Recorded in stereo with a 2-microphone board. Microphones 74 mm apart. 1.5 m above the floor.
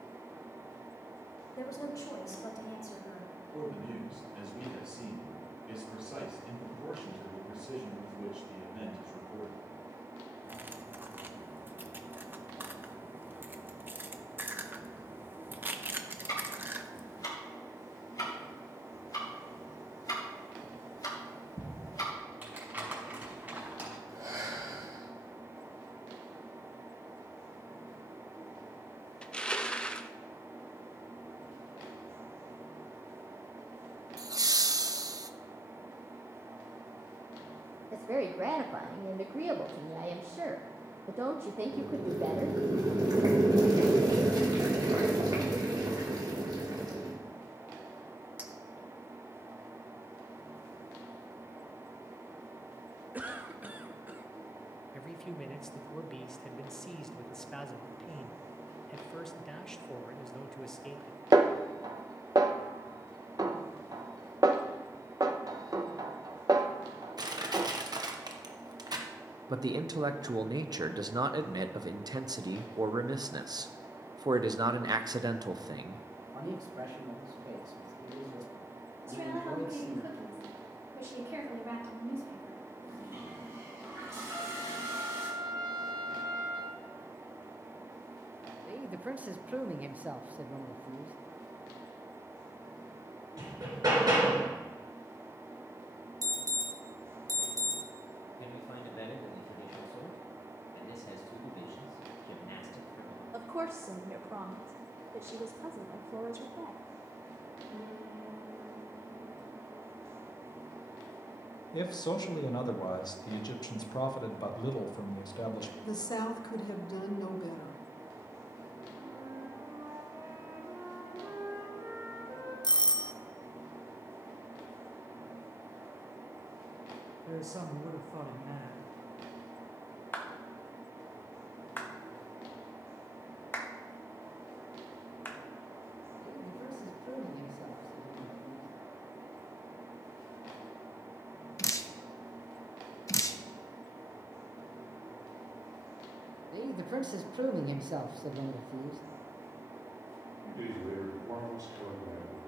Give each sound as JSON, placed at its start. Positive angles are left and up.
{"t": 1.6, "sound": "a woman speaking", "side_deg": 55, "distance_m": 2.5}
{"t": 3.5, "sound": "a man speaking", "side_deg": -15, "distance_m": 5.0}
{"t": 10.4, "sound": "cutlery clinking", "side_deg": -25, "distance_m": 0.7}
{"t": 16.3, "sound": "ticking", "side_deg": 60, "distance_m": 3.5}
{"t": 22.4, "sound": "crumpling", "side_deg": -25, "distance_m": 5.5}
{"t": 24.1, "sound": "breathing", "side_deg": -50, "distance_m": 2.5}
{"t": 29.2, "sound": "crushing", "side_deg": 15, "distance_m": 0.6}
{"t": 34.2, "sound": "laughter", "side_deg": -55, "distance_m": 0.8}
{"t": 37.9, "sound": "a woman speaking", "side_deg": -30, "distance_m": 0.7}
{"t": 41.7, "sound": "boiling", "side_deg": -65, "distance_m": 2.5}
{"t": 48.4, "sound": "a clink", "side_deg": -25, "distance_m": 1.0}
{"t": 53.1, "sound": "a cough", "side_deg": -20, "distance_m": 0.8}
{"t": 54.9, "sound": "a man speaking", "side_deg": 5, "distance_m": 0.9}
{"t": 61.3, "sound": "a snare drum", "side_deg": -55, "distance_m": 0.8}
{"t": 67.2, "sound": "crushing", "side_deg": -65, "distance_m": 1.1}
{"t": 69.5, "sound": "a man speaking", "side_deg": -65, "distance_m": 0.7}
{"t": 76.2, "sound": "a man speaking", "side_deg": -60, "distance_m": 1.9}
{"t": 79.0, "sound": "a woman speaking", "side_deg": -40, "distance_m": 4.5}
{"t": 82.8, "sound": "a toilet flushing", "side_deg": -40, "distance_m": 4.0}
{"t": 84.3, "sound": "a trumpet", "side_deg": -85, "distance_m": 4.0}
{"t": 88.7, "sound": "a man speaking", "side_deg": -20, "distance_m": 0.6}
{"t": 93.4, "sound": "hammering", "side_deg": -60, "distance_m": 5.0}
{"t": 96.2, "sound": "an alarm", "side_deg": -50, "distance_m": 2.0}
{"t": 98.4, "sound": "a man speaking", "side_deg": 45, "distance_m": 1.1}
{"t": 103.3, "sound": "a woman speaking", "side_deg": -35, "distance_m": 0.6}
{"t": 107.7, "sound": "a piano", "side_deg": -20, "distance_m": 5.0}
{"t": 111.7, "sound": "a man speaking", "side_deg": 65, "distance_m": 1.1}
{"t": 115.8, "sound": "a woman speaking", "side_deg": 65, "distance_m": 0.9}
{"t": 119.0, "sound": "a flute", "side_deg": -50, "distance_m": 5.0}
{"t": 122.6, "sound": "a doorbell", "side_deg": 75, "distance_m": 0.6}
{"t": 127.3, "sound": "a man speaking", "side_deg": -45, "distance_m": 0.9}
{"t": 130.1, "sound": "a clap", "side_deg": 30, "distance_m": 1.3}
{"t": 136.2, "sound": "a man speaking", "side_deg": -80, "distance_m": 2.5}
{"t": 141.6, "sound": "dripping", "side_deg": 45, "distance_m": 0.6}
{"t": 146.5, "sound": "a man speaking", "side_deg": -80, "distance_m": 1.0}
{"t": 150.4, "sound": "a man speaking", "side_deg": -55, "distance_m": 6.0}